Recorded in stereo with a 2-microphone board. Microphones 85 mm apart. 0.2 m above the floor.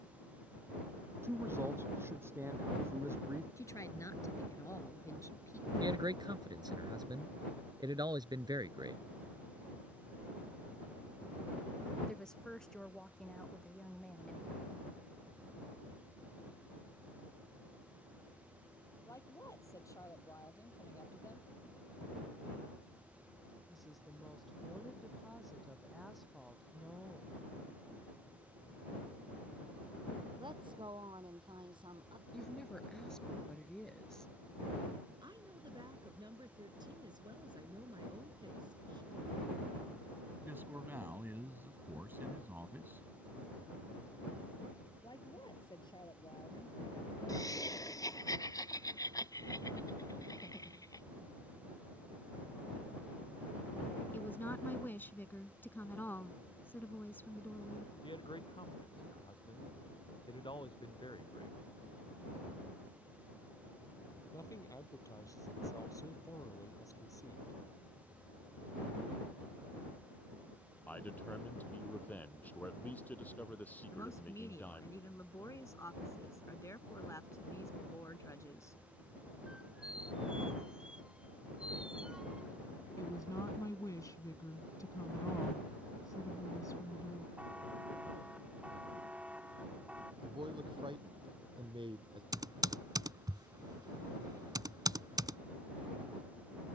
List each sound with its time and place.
1.2 s a man speaking: 30° right (ahead or behind)
3.6 s a woman speaking: 40° left (ahead or behind)
5.8 s a man speaking: 55° right (ahead or behind)
12.1 s a woman speaking: 10° left (ahead or behind)
19.1 s a woman speaking: 40° left (ahead or behind)
23.7 s a woman speaking: centre (ahead or behind)
30.4 s a woman speaking: 75° right (ahead or behind)
32.3 s a woman speaking: 5° left (ahead or behind)
35.2 s a woman speaking: 60° right (ahead or behind)
40.4 s a man speaking: 25° right (ahead or behind)
45.0 s a woman speaking: 65° left (ahead or behind)
47.3 s laughter: 45° left (ahead or behind)
54.1 s a woman speaking: 25° left (ahead or behind)
58.0 s a man speaking: 75° left (ahead or behind)
64.3 s a man speaking: 40° left (ahead or behind)
70.9 s a man speaking: 20° left (ahead or behind)
73.9 s a woman speaking: 35° left (ahead or behind)
79.5 s a squeak: 10° right (ahead or behind)
83.0 s a woman speaking: 45° left (ahead or behind)
87.4 s a buzzer: 15° right (ahead or behind)
90.2 s a man speaking: 75° right (ahead or behind)
92.3 s typing on a keyboard: 55° right (ahead or behind)